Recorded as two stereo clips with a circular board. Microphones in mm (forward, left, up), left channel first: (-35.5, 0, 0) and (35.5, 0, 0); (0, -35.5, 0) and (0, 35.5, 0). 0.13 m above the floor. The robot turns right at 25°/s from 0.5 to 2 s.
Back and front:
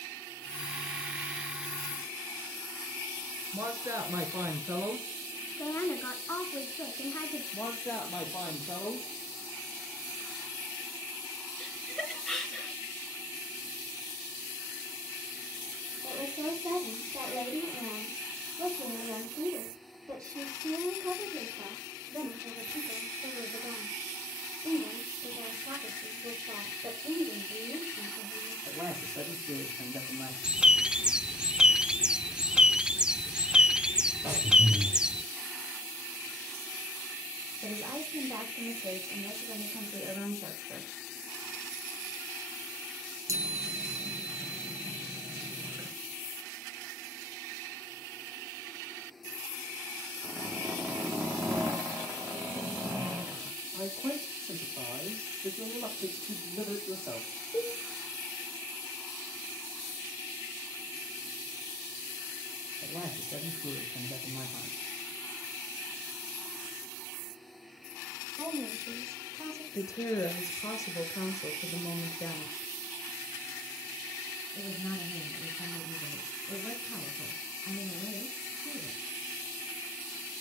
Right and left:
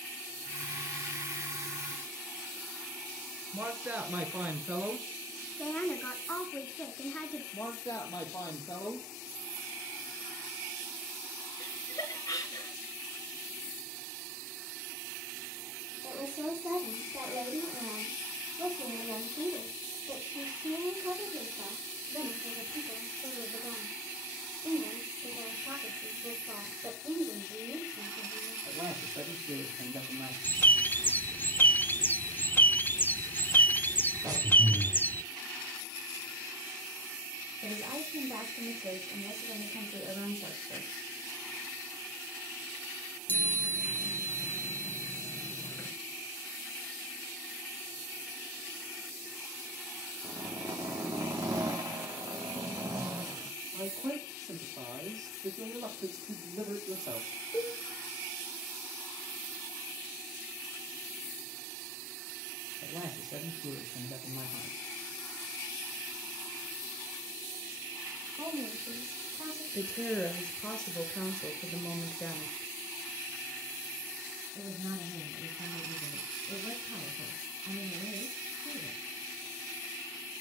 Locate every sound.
3.5 s a man speaking: 30° left, 2.5 m
5.6 s a woman speaking: 145° right, 2.0 m
7.5 s a man speaking: 115° right, 3 m
11.6 s laughter: 100° right, 1.9 m
16.0 s a woman speaking: 30° left, 5.5 m
22.1 s a woman speaking: 20° left, 4.5 m
28.6 s a man speaking: 55° left, 6 m
30.4 s a bird: 70° right, 0.5 m
34.2 s breathing: 55° left, 4.5 m
37.6 s a woman speaking: 45° left, 6 m
43.3 s a chime: 35° right, 2.5 m
50.2 s a zipper: 60° left, 3.5 m
53.7 s a man speaking: 55° left, 5.5 m
57.5 s a cowbell: 165° right, 1.5 m
62.8 s a man speaking: 75° left, 5.5 m
68.4 s a woman speaking: 45° left, 4.5 m
69.7 s a woman speaking: 160° right, 1.9 m
74.5 s a woman speaking: 115° left, 2.0 m